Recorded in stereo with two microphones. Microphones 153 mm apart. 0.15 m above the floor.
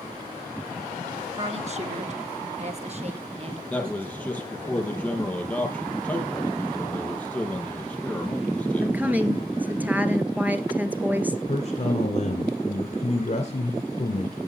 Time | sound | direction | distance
1.3 | a woman speaking | 40° right (ahead or behind) | 1.5 m
3.7 | a man speaking | 10° left (ahead or behind) | 3.5 m
8.8 | a woman speaking | 10° right (ahead or behind) | 2 m
11.3 | a man speaking | 50° left (ahead or behind) | 1.6 m